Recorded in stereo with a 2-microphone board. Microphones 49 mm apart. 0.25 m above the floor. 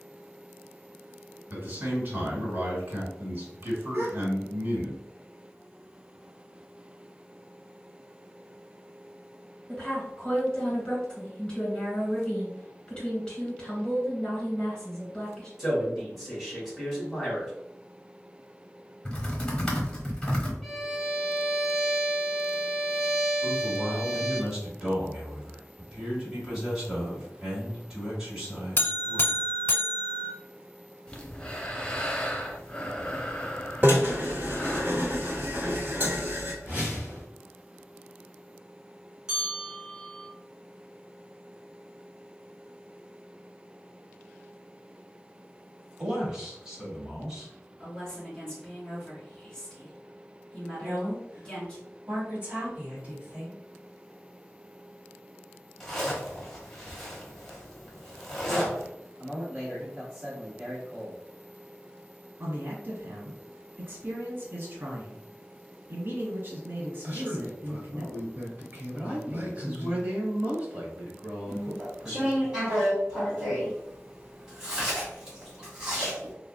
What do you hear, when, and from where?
1.5 s a man speaking: 40° right (ahead or behind), 1.7 m
3.9 s a gasp: 55° right (ahead or behind), 0.7 m
9.7 s a woman speaking: 20° left (ahead or behind), 1.4 m
15.6 s a man speaking: 5° right (ahead or behind), 1.6 m
19.1 s typing on a keyboard: 15° left (ahead or behind), 1.1 m
20.6 s a violin: 5° left (ahead or behind), 0.6 m
23.4 s a man speaking: 10° right (ahead or behind), 1.7 m
28.8 s a buzzer: 40° left (ahead or behind), 0.6 m
31.1 s breathing: 20° left (ahead or behind), 0.5 m
33.8 s a drill: 35° right (ahead or behind), 1.0 m
36.6 s a whoosh: 20° right (ahead or behind), 1.7 m
39.3 s a bell: 10° right (ahead or behind), 1.8 m
46.0 s a man speaking: 10° right (ahead or behind), 1.2 m
47.8 s a woman speaking: 15° left (ahead or behind), 1.7 m
50.8 s a woman speaking: 25° right (ahead or behind), 1.7 m
55.8 s a zipper: 10° left (ahead or behind), 1.0 m
59.2 s a man speaking: 25° right (ahead or behind), 1.3 m
62.4 s a man speaking: 45° right (ahead or behind), 1.5 m
67.0 s a man speaking: 45° right (ahead or behind), 1.3 m
68.9 s a man speaking: 25° right (ahead or behind), 1.1 m
71.5 s chewing: 10° right (ahead or behind), 1.4 m